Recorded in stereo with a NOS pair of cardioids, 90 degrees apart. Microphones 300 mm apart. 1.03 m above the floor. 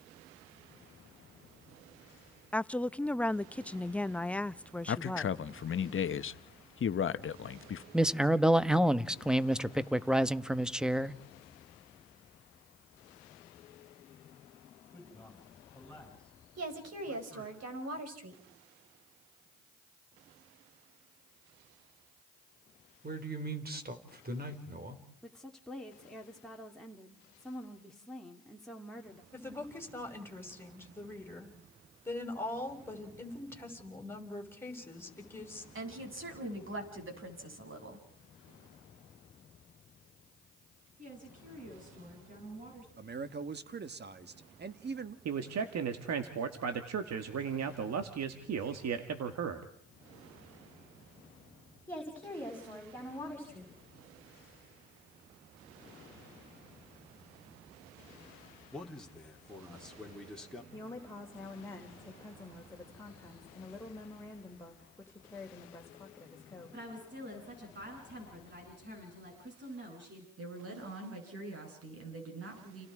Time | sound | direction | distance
2.5 | a woman speaking | 5° left | 0.8 m
4.9 | a man speaking | 45° left | 1.2 m
7.9 | a man speaking | straight ahead | 1.0 m
14.9 | a man speaking | 5° left | 9.5 m
16.6 | a woman speaking | 55° right | 5.5 m
23.0 | a man speaking | 30° right | 4 m
25.2 | a woman speaking | straight ahead | 2.5 m
29.3 | a woman speaking | 10° left | 6 m
35.8 | a woman speaking | 45° right | 7.5 m
41.0 | a woman speaking | 25° right | 9 m
43.0 | a man speaking | 35° right | 1.6 m
45.2 | a man speaking | 60° right | 2 m
51.9 | a woman speaking | 5° left | 6 m
58.7 | a man speaking | straight ahead | 3.5 m
60.7 | a woman speaking | 10° left | 4 m
66.7 | a woman speaking | 35° right | 9 m
70.4 | a woman speaking | 50° right | 9.5 m